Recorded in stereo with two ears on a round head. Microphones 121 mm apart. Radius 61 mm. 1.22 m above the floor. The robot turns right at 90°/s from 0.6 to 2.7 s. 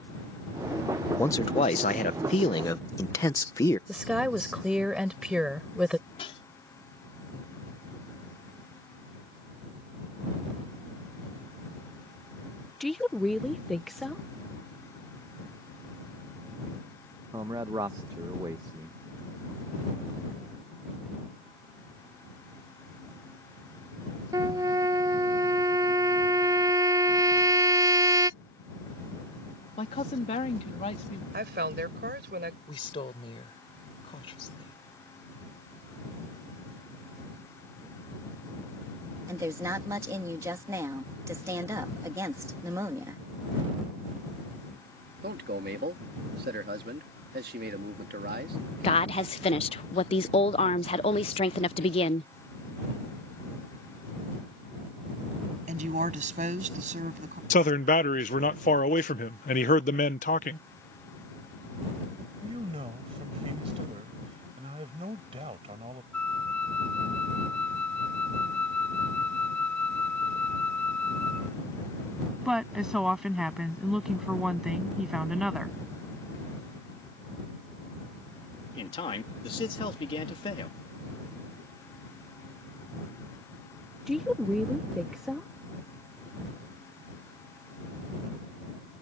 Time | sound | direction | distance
1.2 | a man speaking | 15° left | ?
3.9 | a woman speaking | 5° right (ahead or behind) | ?
6.1 | a whoosh | 45° left (ahead or behind) | ?
12.8 | a woman speaking | centre (ahead or behind) | ?
17.3 | a man speaking | 25° right (ahead or behind) | ?
24.3 | a trumpet | 25° right (ahead or behind) | ?
29.8 | a woman speaking | 50° left (ahead or behind) | ?
31.3 | a woman speaking | 85° right | ?
32.7 | a woman speaking | 40° left (ahead or behind) | ?
39.3 | a woman speaking | 25° right (ahead or behind) | ?
45.2 | a man speaking | 75° right (ahead or behind) | ?
48.8 | a woman speaking | 45° left (ahead or behind) | ?
55.7 | a woman speaking | 60° right (ahead or behind) | ?
57.5 | a man speaking | 60° left (ahead or behind) | ?
62.4 | a man speaking | 40° right (ahead or behind) | ?
66.1 | a flute | 10° left (ahead or behind) | ?
72.5 | a woman speaking | 5° right (ahead or behind) | ?
78.8 | a man speaking | 40° left (ahead or behind) | ?
84.1 | a woman speaking | 5° right (ahead or behind) | ?